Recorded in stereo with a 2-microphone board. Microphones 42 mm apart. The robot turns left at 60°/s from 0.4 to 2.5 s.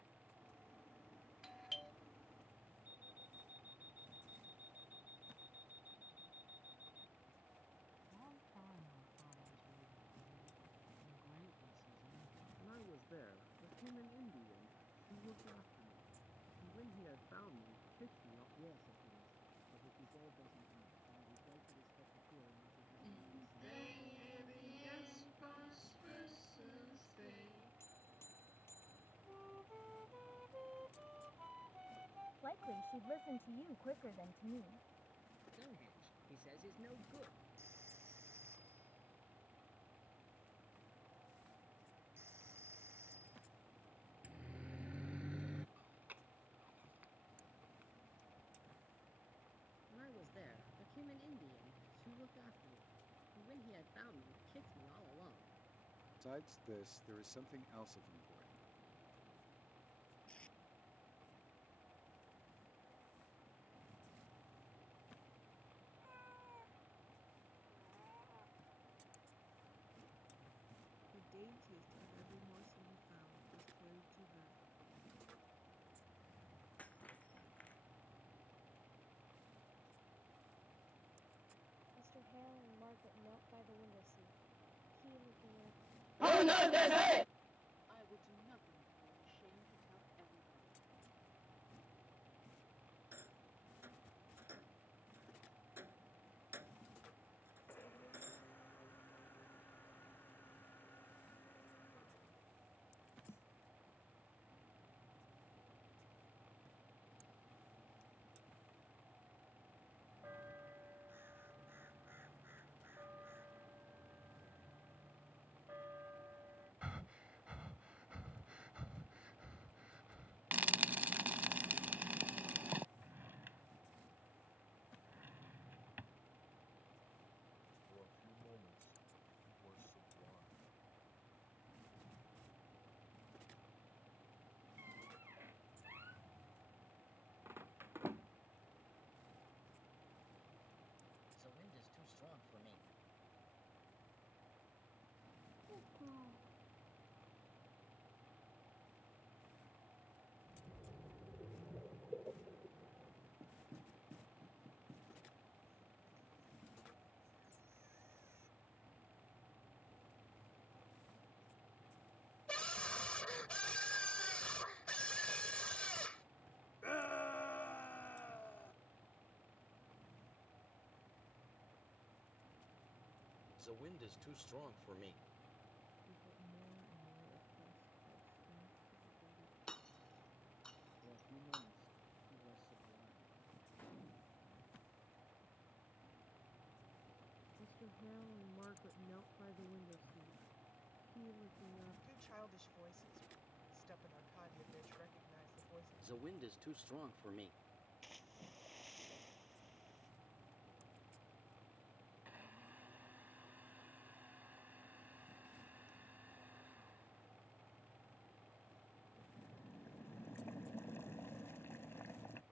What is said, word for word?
When I was there, there came an Indian who looked after me, and when he had found me, picked me up. Yes, of course, but if he said it doesn't count, and we try to respect the feeling which is not in Stay, the Espo's Christmas Day. Likely she'd listen to you quicker than to me. Stonehenge, he says, is no good. When I was there, there came an Indian who looked after me, and when he had found me, kicked me all along. Besides this, there is something else of importance. The daintiest of every morsel he found was carried to her. Mister Hale and Margaret knelt by the window seat, he looking in. I will do nothing to make you ashamed to tell everybody. For a few moments, it was sublime. The wind is too strong for me. Mm-hmm. The wind is too strong for me. We felt more and more oppressed by strange difficulties. For a few moments, he was sublime. Mister Hale and Margaret knelt by the window seat, he looking up. Two childish voices. Stepan Arkadyevitch recognized the voice. The wind is too strong for me.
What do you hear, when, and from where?
1.4 s a doorbell: 15° right (ahead or behind); by 1.9 s 5° left (ahead or behind)
2.9 s an alarm clock: 40° right (ahead or behind)
8.1 s a woman speaking: 10° right (ahead or behind)
12.6 s a man speaking: 70° left (ahead or behind)
18.6 s a man speaking: 5° left (ahead or behind)
23.0 s singing: 5° right (ahead or behind)
27.8 s a buzzer: 90° left
29.3 s a flute: 15° right (ahead or behind)
32.4 s a woman speaking: 60° left (ahead or behind)
35.6 s a man speaking: 30° right (ahead or behind)
37.6 s a phone ringing: 85° right
44.2 s a siren: 35° right (ahead or behind); by 45.7 s 25° right (ahead or behind)
45.8 s chewing: 45° right (ahead or behind)
49.9 s a man speaking: 10° left (ahead or behind)
56.2 s a man speaking: 10° right (ahead or behind)
60.3 s tape being pulled: 25° left (ahead or behind)
65.9 s a cat meowing: 55° right (ahead or behind)
71.1 s a woman speaking: 80° right
76.8 s breaking glass: 35° left (ahead or behind)
82.0 s a woman speaking: 75° right (ahead or behind)
86.2 s a shout: 25° right (ahead or behind)
87.9 s a woman speaking: 15° right (ahead or behind)
93.1 s a rattle: 65° right (ahead or behind)
97.7 s a blender: 50° left (ahead or behind)
103.3 s a snare drum: 80° left
110.2 s a bell: 60° right (ahead or behind)
116.8 s breathing: 30° right (ahead or behind)
120.5 s frying: 45° right (ahead or behind)
123.0 s a drawer: 60° right (ahead or behind)
127.9 s a man speaking: 70° left (ahead or behind)
134.8 s a squeak: 70° right (ahead or behind)
141.4 s a man speaking: 10° left (ahead or behind)
145.7 s a child speaking: 75° right (ahead or behind)
150.5 s a splash: centre (ahead or behind)
153.4 s knocking: 85° right
162.5 s a scream: 25° left (ahead or behind)
166.8 s a shout: 45° left (ahead or behind)
173.6 s a man speaking: 15° right (ahead or behind)
176.1 s a woman speaking: 65° right (ahead or behind)
179.7 s hammering: 15° left (ahead or behind)
181.0 s a man speaking: 15° right (ahead or behind)
183.7 s a gunshot: 40° left (ahead or behind)
187.6 s a woman speaking: 40° left (ahead or behind)
192.0 s a woman speaking: 15° left (ahead or behind)
196.0 s a man speaking: 30° right (ahead or behind)
198.0 s a splash: centre (ahead or behind)
202.2 s a blender: 45° right (ahead or behind)
209.2 s boiling: 70° left (ahead or behind)